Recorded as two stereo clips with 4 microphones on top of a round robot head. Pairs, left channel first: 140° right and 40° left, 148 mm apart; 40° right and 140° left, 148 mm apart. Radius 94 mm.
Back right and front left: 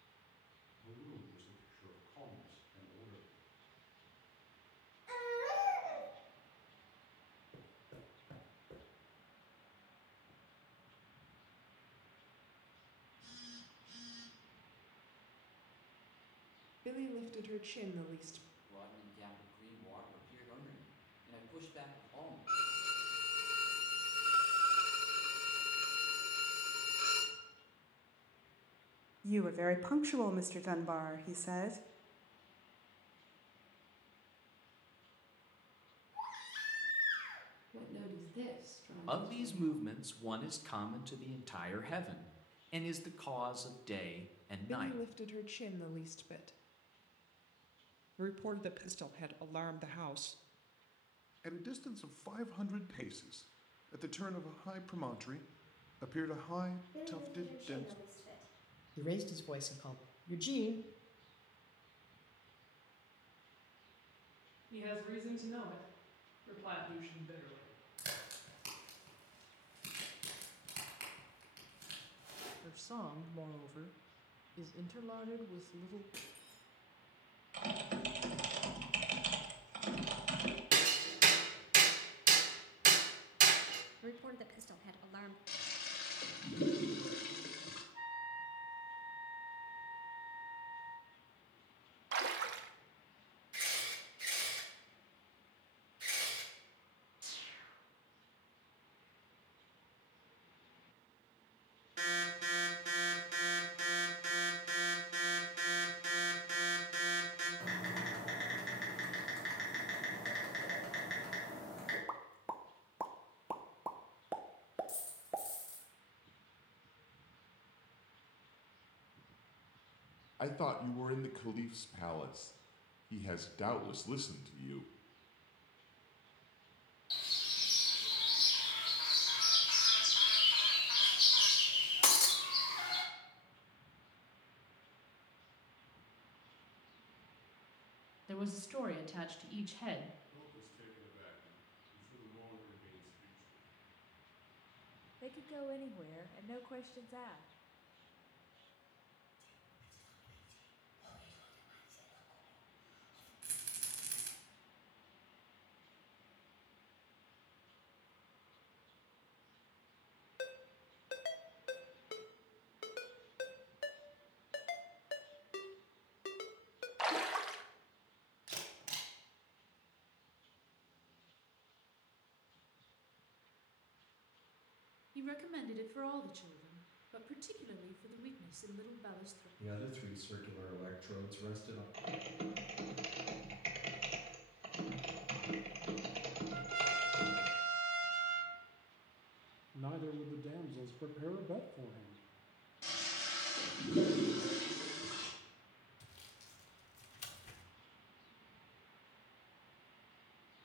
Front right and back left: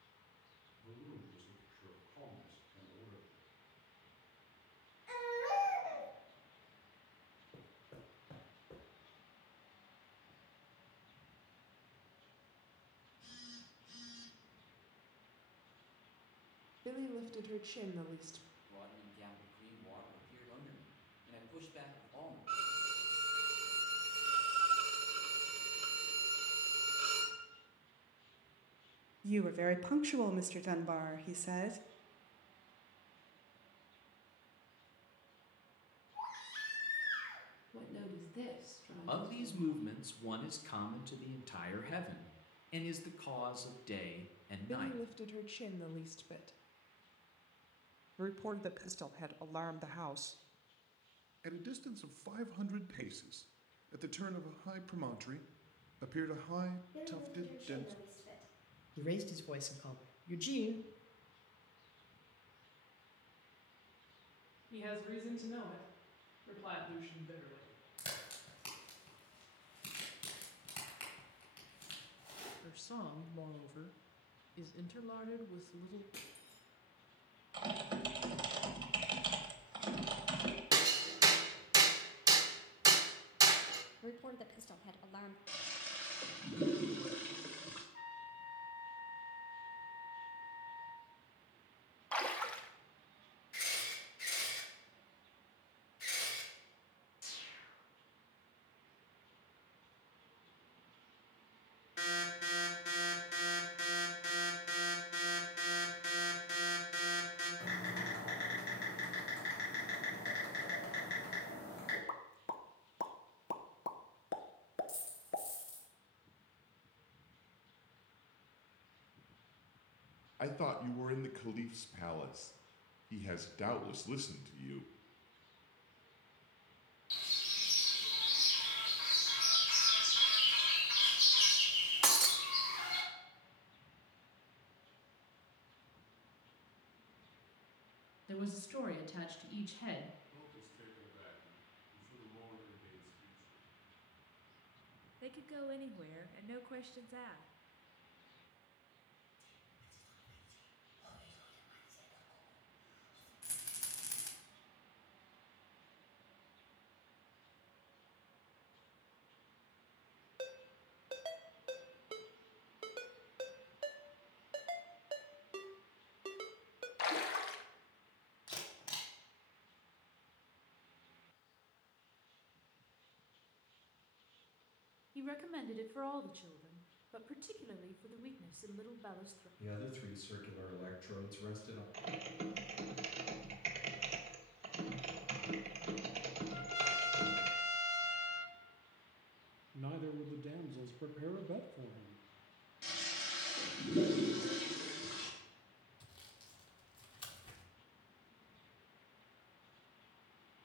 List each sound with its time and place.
0.8 s a man speaking: 65° right, 4.5 m
5.1 s a baby crying: 25° right, 5 m
7.5 s footsteps: 15° left, 2.5 m; by 8.8 s 5° left, 3.5 m
13.2 s a phone buzzing: 5° right, 3 m
16.9 s a woman speaking: 75° left, 0.8 m
18.6 s a man speaking: 80° right, 2.5 m
22.5 s a violin: 165° right, 0.9 m
29.2 s a woman speaking: 115° left, 0.7 m
36.1 s a baby crying: 105° right, 2.5 m
37.7 s a woman speaking: 5° right, 2.5 m
39.1 s a man speaking: 50° right, 1.2 m
44.7 s a woman speaking: 95° right, 0.6 m
48.2 s a woman speaking: 70° left, 0.5 m
51.4 s a man speaking: 135° left, 0.6 m
56.9 s a woman speaking: 60° right, 4 m
59.0 s a man speaking: 80° right, 0.8 m
64.7 s a woman speaking: 10° left, 4.5 m
68.0 s a crack: 15° left, 3 m
72.6 s a woman speaking: 30° right, 0.7 m
76.1 s crushing: 35° right, 2.5 m
77.5 s typing on a keyboard: 80° left, 0.9 m
80.7 s hammering: 75° left, 0.8 m
84.0 s a woman speaking: 20° left, 0.7 m
85.5 s a toilet flushing: 120° right, 1.2 m
87.9 s a trumpet: 20° right, 5 m
92.1 s a splash: 40° left, 0.7 m
93.5 s a camera shutter: 20° right, 5.5 m
97.2 s a whoosh: 20° right, 3.5 m
102.0 s an alarm: straight ahead, 2.5 m
107.6 s typing on a keyboard: 50° right, 3.5 m
112.1 s a pop: 40° right, 0.7 m
114.9 s a dropped coin: 75° right, 3 m
120.4 s a man speaking: 85° right, 0.7 m
127.1 s a bird: 80° right, 1.6 m
132.0 s breaking glass: 135° right, 0.7 m
138.3 s a woman speaking: 45° right, 1.4 m
140.3 s a man speaking: 10° left, 4 m
145.2 s a woman speaking: 145° left, 0.6 m
149.4 s whispering: 90° right, 3 m
153.4 s a rattle: 30° left, 1.9 m
160.4 s a ringtone: 160° right, 0.5 m
167.0 s a splash: 45° right, 0.8 m
168.5 s a camera shutter: 15° left, 1.6 m
175.2 s a woman speaking: 60° left, 0.8 m
179.6 s a man speaking: 15° right, 2 m
181.9 s typing on a keyboard: 95° left, 0.7 m
186.5 s a trumpet: 5° left, 1.0 m
189.7 s a man speaking: 110° left, 0.6 m
192.8 s a toilet flushing: 70° right, 3 m
196.0 s sawing: 100° right, 1.4 m